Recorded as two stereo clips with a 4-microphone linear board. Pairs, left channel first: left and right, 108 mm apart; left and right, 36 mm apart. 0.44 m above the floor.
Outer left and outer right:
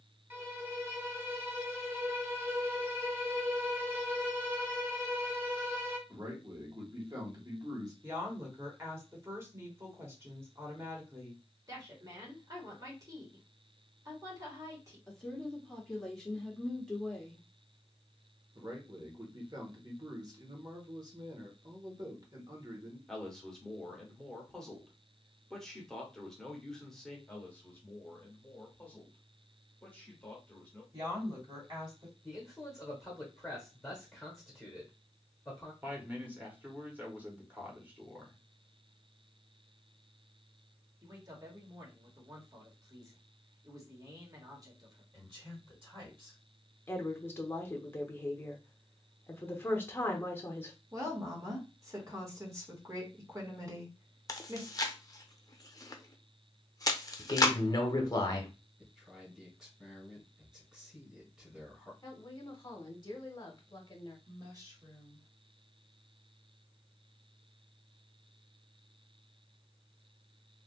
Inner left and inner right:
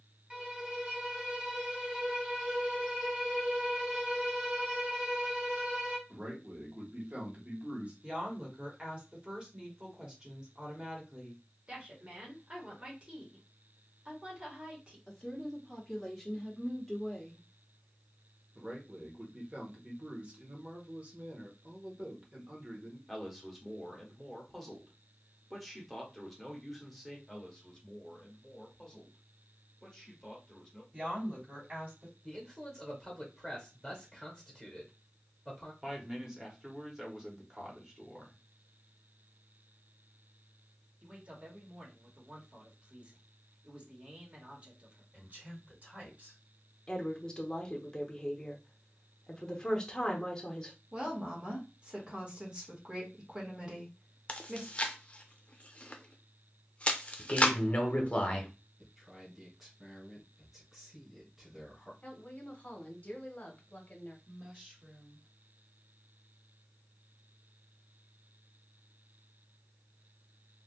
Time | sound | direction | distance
0.3 | a violin | 25° right (ahead or behind) | 1.0 m
6.1 | a man speaking | 40° right (ahead or behind) | 1.4 m
8.0 | a woman speaking | 25° right (ahead or behind) | 1.4 m
11.7 | a woman speaking | 30° right (ahead or behind) | 1.4 m
15.1 | a woman speaking | 5° left (ahead or behind) | 1.1 m
18.6 | a man speaking | 35° right (ahead or behind) | 1.0 m
23.1 | a man speaking | 5° left (ahead or behind) | 1.0 m
27.3 | a man speaking | 15° left (ahead or behind) | 1.5 m
30.9 | a woman speaking | 40° right (ahead or behind) | 2.5 m
32.2 | a man speaking | centre (ahead or behind) | 1.1 m
35.8 | a man speaking | 15° right (ahead or behind) | 1.1 m
41.0 | a man speaking | 35° right (ahead or behind) | 1.4 m
45.1 | a man speaking | 50° right (ahead or behind) | 2.5 m
46.9 | a woman speaking | 20° left (ahead or behind) | 0.7 m
50.9 | a woman speaking | 30° right (ahead or behind) | 1.3 m
54.3 | chewing | 30° left (ahead or behind) | 0.6 m
57.2 | a man speaking | 35° left (ahead or behind) | 0.8 m
58.8 | a man speaking | 5° right (ahead or behind) | 1.8 m
62.0 | a woman speaking | 30° left (ahead or behind) | 0.9 m
64.2 | a woman speaking | 35° right (ahead or behind) | 2.5 m